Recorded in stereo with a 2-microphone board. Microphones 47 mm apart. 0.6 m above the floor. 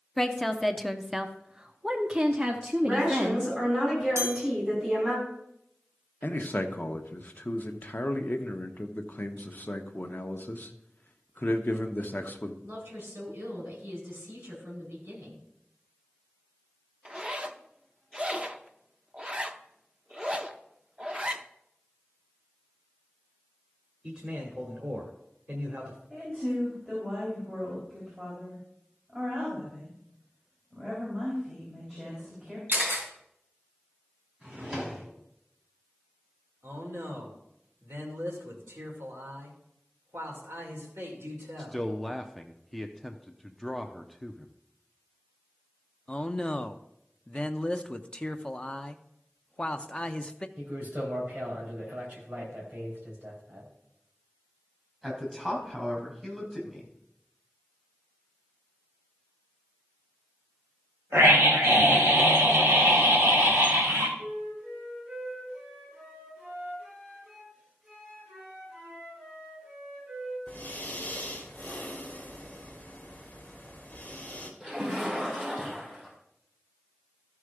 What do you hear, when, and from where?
0.2 s a woman speaking: 10° left (ahead or behind), 0.9 m; by 3.5 s 30° right (ahead or behind), 1.2 m
2.8 s a woman speaking: 10° right (ahead or behind), 5 m
4.2 s a chime: 75° right (ahead or behind), 2.5 m
6.2 s a man speaking: 40° left (ahead or behind), 0.9 m
12.6 s a woman speaking: 45° right (ahead or behind), 5 m
17.1 s a zipper: 30° right (ahead or behind), 0.6 m
24.0 s a man speaking: 35° right (ahead or behind), 1.5 m
26.1 s a woman speaking: 10° right (ahead or behind), 3.5 m
32.7 s a camera shutter: 45° right (ahead or behind), 4 m
34.4 s a drawer: 25° right (ahead or behind), 3 m
36.6 s a man speaking: 65° right (ahead or behind), 2.5 m
41.6 s a man speaking: 5° left (ahead or behind), 0.6 m
46.1 s a man speaking: 20° left (ahead or behind), 0.6 m
50.6 s a man speaking: 40° right (ahead or behind), 4 m
55.0 s a man speaking: centre (ahead or behind), 4.5 m
61.1 s a scream: 55° right (ahead or behind), 3.5 m
64.2 s a flute: 30° right (ahead or behind), 7.5 m
70.5 s breathing: 30° left (ahead or behind), 1.7 m
74.6 s a splash: 20° right (ahead or behind), 6 m